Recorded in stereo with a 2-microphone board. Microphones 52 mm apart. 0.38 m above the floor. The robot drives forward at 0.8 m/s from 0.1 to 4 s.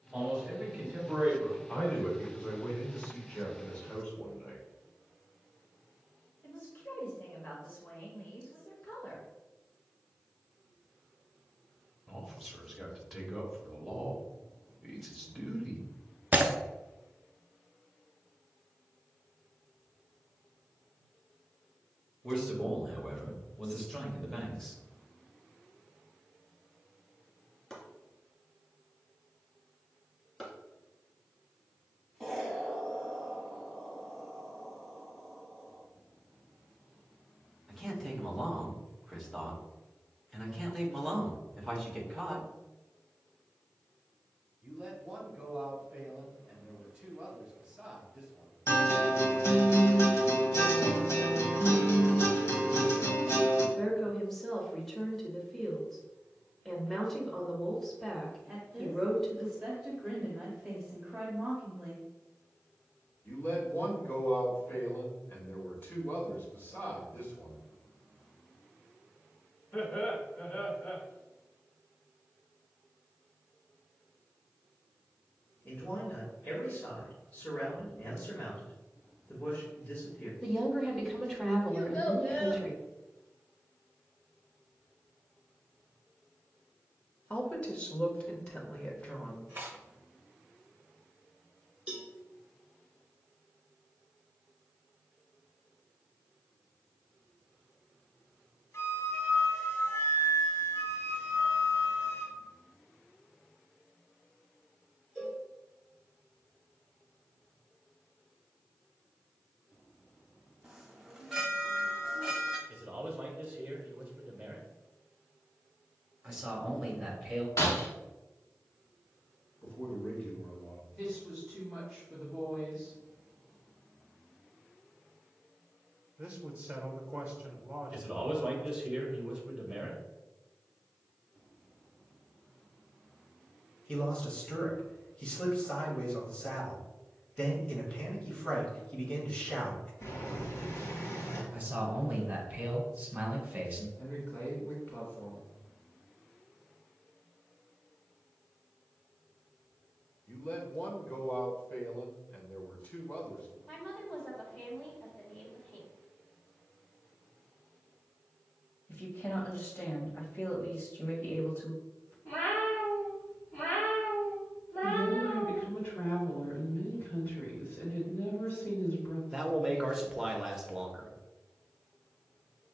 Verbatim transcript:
Almost every contemporary. Sure, I knew it because I went in to see Jeff in his house one night. Officer's got to take up for the law. It's his duty. Worst of all, however, was the strike at the banks. I can't take him along, Chris thought. And I can't leave him alone if I should get caught. You let one go out, Phelan, and there were two others beside this one. Verco himself returned to the fields, and mounting on the wolf's back, he rode to the... The spectre grinned in my face and cried mockingly, "You let one go out, Phelan, and there were two others beside this one." Entwined on every side, surrounded and surmounted, the bush disappeared. The younger had become a traveler in a new country. Alpatich looked intently at John. "Is it always like this here?" he whispered to Merritt. "I saw only that pale..." Before the radio went off. This was too much for the boys. This would settle the question of logic. "Is it always like this here?" he whispered to Merritt. He lost a stirrup. He slipped sideways on the saddle. Then, in a panicky fright, he began to shout. I saw only that pale, smiling face. Henry Clay, Wick Club foreman. You let one go out, Phelan, and there were two others. My mother was of a family of the name of Hank. If you cannot understand, I feel at least you may be able to... Meow, meow, meow. The younger had become a traveler in many countries and had never seen his brother. That will make our supply last longer.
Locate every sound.
0.1 s a man speaking: 25° right (ahead or behind), 1.9 m; by 1.6 s 35° right (ahead or behind), 1.5 m
1.7 s a man speaking: 25° left (ahead or behind), 1.6 m; by 4.6 s 15° left (ahead or behind), 2.5 m
6.4 s a woman speaking: 40° left (ahead or behind), 1.3 m
12.1 s a man speaking: 5° right (ahead or behind), 1.4 m
16.3 s breaking glass: 35° right (ahead or behind), 0.5 m
22.2 s a man speaking: 5° left (ahead or behind), 1.3 m
27.7 s chopping: 5° left (ahead or behind), 1.6 m
32.2 s an explosion: centre (ahead or behind), 1.1 m
37.7 s a man speaking: centre (ahead or behind), 1.1 m
44.6 s a man speaking: 20° right (ahead or behind), 1.8 m
48.7 s a guitar: 60° left (ahead or behind), 1.5 m
53.8 s a woman speaking: 5° left (ahead or behind), 0.9 m
58.5 s a woman speaking: 10° right (ahead or behind), 1.1 m
63.2 s a man speaking: 40° left (ahead or behind), 1.4 m
69.7 s laughter: 30° left (ahead or behind), 2.5 m
75.7 s a man speaking: 40° left (ahead or behind), 1.3 m
80.4 s a woman speaking: 5° left (ahead or behind), 1.3 m
81.7 s a child speaking: 30° left (ahead or behind), 0.5 m
87.3 s a woman speaking: 25° left (ahead or behind), 0.9 m
89.5 s tearing paper: 45° right (ahead or behind), 0.6 m
91.9 s a cowbell: 25° right (ahead or behind), 1.1 m
98.7 s a flute: 65° left (ahead or behind), 1.7 m
105.2 s a cowbell: centre (ahead or behind), 1.8 m
110.6 s a chime: 10° right (ahead or behind), 1.2 m
112.7 s a man speaking: 25° right (ahead or behind), 1.0 m
116.2 s a man speaking: 10° right (ahead or behind), 1.6 m
117.6 s breaking glass: 75° left (ahead or behind), 1.5 m
119.6 s a man speaking: 30° left (ahead or behind), 1.2 m
120.9 s a woman speaking: centre (ahead or behind), 2.0 m
126.2 s a man speaking: 20° right (ahead or behind), 0.9 m
127.9 s a man speaking: 20° right (ahead or behind), 1.2 m
133.9 s a man speaking: 20° left (ahead or behind), 1.5 m
140.0 s boiling: 70° left (ahead or behind), 2 m
141.5 s a man speaking: 40° right (ahead or behind), 1.2 m
144.0 s a man speaking: 40° left (ahead or behind), 1.7 m
150.3 s a man speaking: 30° left (ahead or behind), 1.0 m
153.7 s a woman speaking: 25° left (ahead or behind), 1.5 m
158.9 s a woman speaking: 45° left (ahead or behind), 2.0 m
162.2 s a cat meowing: 30° left (ahead or behind), 2 m
164.8 s a woman speaking: 45° left (ahead or behind), 1.7 m
169.3 s a man speaking: 10° right (ahead or behind), 0.8 m